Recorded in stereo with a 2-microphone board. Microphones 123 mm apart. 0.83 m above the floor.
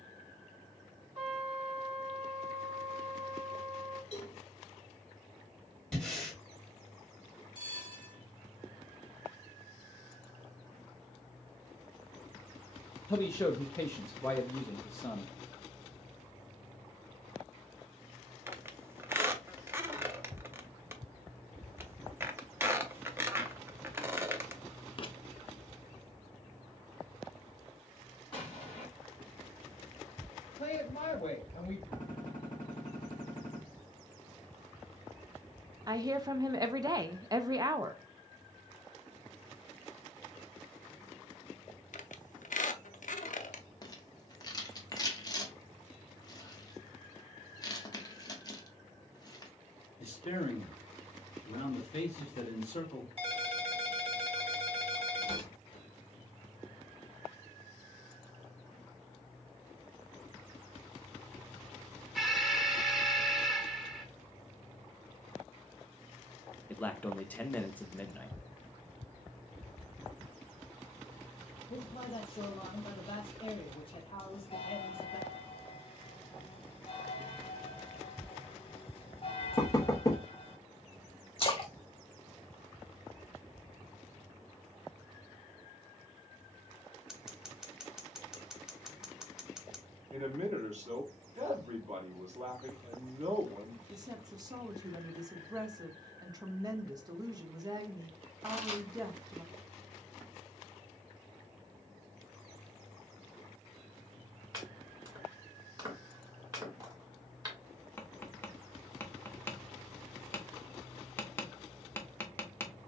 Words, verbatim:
Toby showed his patience by abusing his son. Play it my way, and we... I hear from him every day, every hour. Staring around the faces that encircle. It lacked only ten minutes of midnight. Multiply that show alarm by the vast area which had housed the ends of that. In a minute or so, everybody was laughing and no one... The sense of solitude under this aggressive and tremendous delusion was agony, hourly death to my...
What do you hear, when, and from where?
1.1 s a trumpet: 55° right (ahead or behind), 1.9 m
4.1 s a cowbell: 60° left (ahead or behind), 2 m
5.9 s breathing: 5° left (ahead or behind), 2 m
7.5 s a bell: 40° right (ahead or behind), 2 m
13.1 s a man speaking: 20° left (ahead or behind), 0.6 m
18.5 s a squeak: 20° right (ahead or behind), 0.6 m
25.0 s writing: 40° left (ahead or behind), 0.7 m
28.3 s an explosion: 40° left (ahead or behind), 3 m
30.6 s a woman speaking: 65° left (ahead or behind), 0.9 m
31.9 s a gunshot: 40° left (ahead or behind), 3 m
35.9 s a woman speaking: 30° right (ahead or behind), 0.6 m
41.9 s a squeak: 80° left, 0.6 m
43.8 s a rattle: 30° left (ahead or behind), 1.0 m
50.0 s a man speaking: 60° left (ahead or behind), 2 m
53.2 s a ringtone: 45° right (ahead or behind), 1.5 m
55.2 s tearing paper: 45° left (ahead or behind), 1.8 m
62.1 s an alarm: centre (ahead or behind), 0.8 m
66.7 s a man speaking: 15° left (ahead or behind), 0.7 m
71.7 s a man speaking: 45° left (ahead or behind), 0.9 m
74.2 s a bell: 45° left (ahead or behind), 0.9 m
79.6 s knocking: 30° left (ahead or behind), 0.9 m
81.4 s a splash: 40° left (ahead or behind), 1.3 m
87.1 s scissors: 5° right (ahead or behind), 0.9 m
90.1 s a man speaking: 60° right (ahead or behind), 1.6 m
93.9 s a woman speaking: 30° right (ahead or behind), 1.0 m
98.4 s a pop: 55° left (ahead or behind), 2.5 m
104.5 s chopping: 30° right (ahead or behind), 2 m
108.0 s tapping: 15° left (ahead or behind), 0.8 m